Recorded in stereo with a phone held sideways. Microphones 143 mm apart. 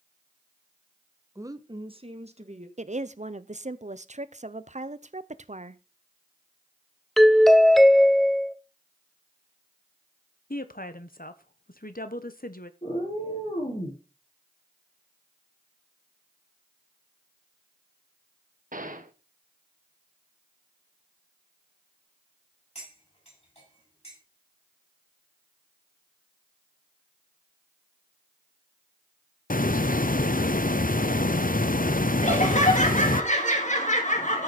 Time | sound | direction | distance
1.4 | a woman speaking | 20° right (ahead or behind) | 0.8 m
2.8 | a woman speaking | 55° right (ahead or behind) | 0.7 m
7.2 | a doorbell | centre (ahead or behind) | 0.6 m
10.5 | a woman speaking | 90° left | 1.0 m
12.8 | a cat meowing | 50° left (ahead or behind) | 3 m
18.7 | a gunshot | 70° right (ahead or behind) | 1.2 m
22.8 | cutlery clinking | 45° left (ahead or behind) | 7.5 m
29.5 | a hiss | 70° left (ahead or behind) | 0.6 m
32.2 | laughter | 55° left (ahead or behind) | 3 m